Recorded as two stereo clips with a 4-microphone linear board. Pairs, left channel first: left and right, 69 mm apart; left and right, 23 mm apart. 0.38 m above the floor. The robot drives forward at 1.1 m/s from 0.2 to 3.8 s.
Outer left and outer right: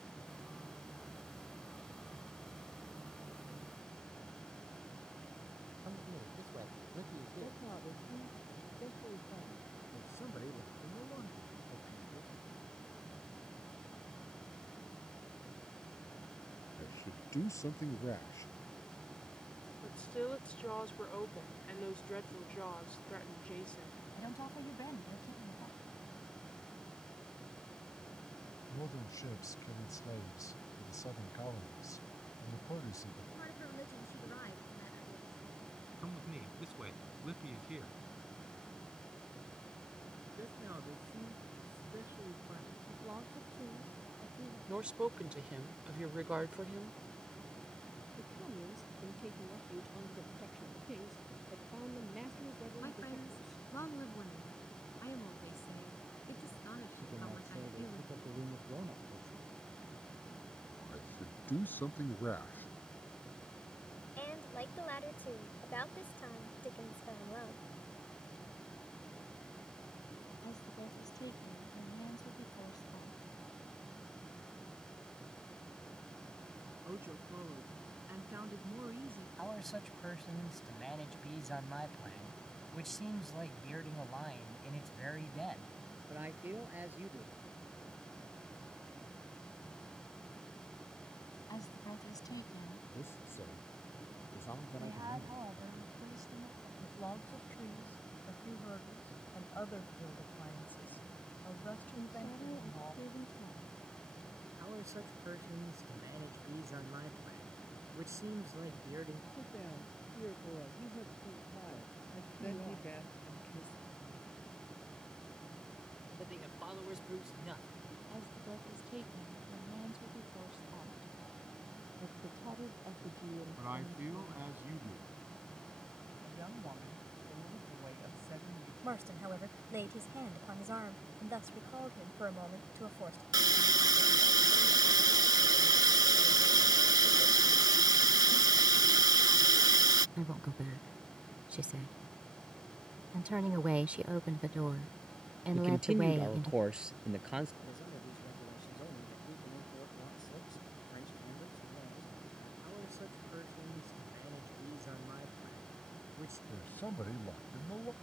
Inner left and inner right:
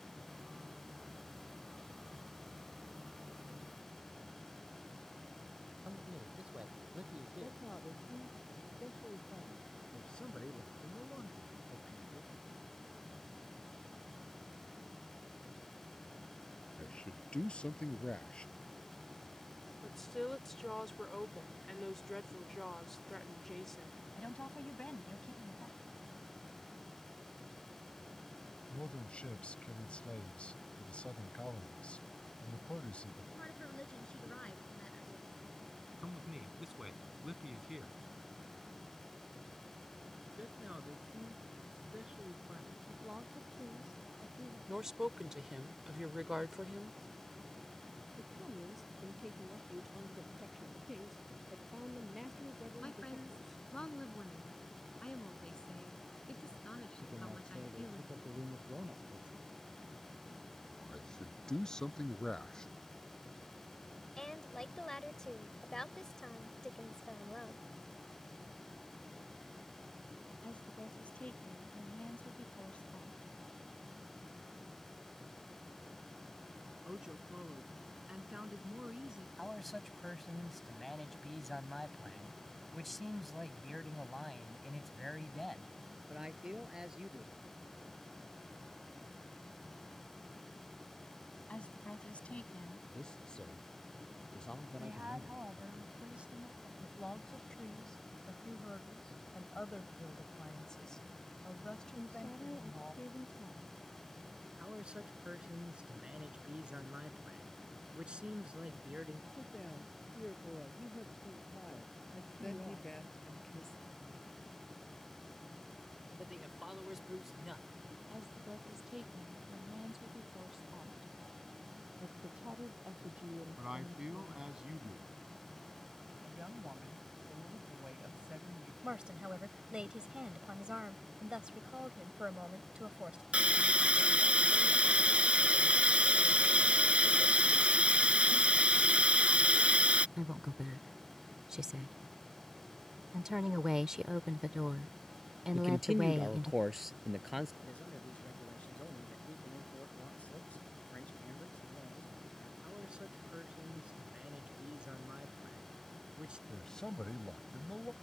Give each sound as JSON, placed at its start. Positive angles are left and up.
{"t": 5.8, "sound": "a man speaking", "side_deg": -50}
{"t": 7.4, "sound": "a man speaking", "side_deg": 40}
{"t": 9.9, "sound": "a man speaking", "side_deg": 40}
{"t": 16.8, "sound": "a man speaking", "side_deg": 45}
{"t": 19.8, "sound": "a woman speaking", "side_deg": 15}
{"t": 24.1, "sound": "a woman speaking", "side_deg": 55}
{"t": 28.7, "sound": "a man speaking", "side_deg": 55}
{"t": 33.4, "sound": "a woman speaking", "side_deg": 40}
{"t": 36.0, "sound": "a man speaking", "side_deg": -10}
{"t": 40.4, "sound": "a man speaking", "side_deg": -35}
{"t": 42.9, "sound": "a woman speaking", "side_deg": -25}
{"t": 44.7, "sound": "a woman speaking", "side_deg": -15}
{"t": 48.2, "sound": "a man speaking", "side_deg": -5}
{"t": 52.8, "sound": "a woman speaking", "side_deg": 40}
{"t": 57.0, "sound": "a man speaking", "side_deg": -45}
{"t": 60.8, "sound": "a man speaking", "side_deg": 25}
{"t": 64.2, "sound": "a woman speaking", "side_deg": 25}
{"t": 70.4, "sound": "a woman speaking", "side_deg": 65}
{"t": 76.8, "sound": "a woman speaking", "side_deg": -30}
{"t": 79.4, "sound": "a man speaking", "side_deg": 5}
{"t": 86.1, "sound": "a man speaking", "side_deg": -25}
{"t": 91.5, "sound": "a woman speaking", "side_deg": 65}
{"t": 92.9, "sound": "a man speaking", "side_deg": 35}
{"t": 94.8, "sound": "a woman speaking", "side_deg": -60}
{"t": 96.8, "sound": "a woman speaking", "side_deg": 30}
{"t": 101.9, "sound": "a woman speaking", "side_deg": 75}
{"t": 104.6, "sound": "a man speaking", "side_deg": -45}
{"t": 109.3, "sound": "a man speaking", "side_deg": 20}
{"t": 112.4, "sound": "a woman speaking", "side_deg": 20}
{"t": 116.2, "sound": "a man speaking", "side_deg": -10}
{"t": 118.1, "sound": "a woman speaking", "side_deg": -15}
{"t": 122.0, "sound": "a woman speaking", "side_deg": -50}
{"t": 123.6, "sound": "a man speaking", "side_deg": -30}
{"t": 126.2, "sound": "a woman speaking", "side_deg": -45}
{"t": 128.8, "sound": "a woman speaking", "side_deg": -40}
{"t": 133.3, "sound": "a hiss", "side_deg": -75}
{"t": 140.2, "sound": "a woman speaking", "side_deg": -20}
{"t": 145.5, "sound": "a man speaking", "side_deg": -10}
{"t": 147.6, "sound": "a man speaking", "side_deg": 80}
{"t": 152.6, "sound": "a man speaking", "side_deg": -45}
{"t": 156.5, "sound": "a man speaking", "side_deg": 25}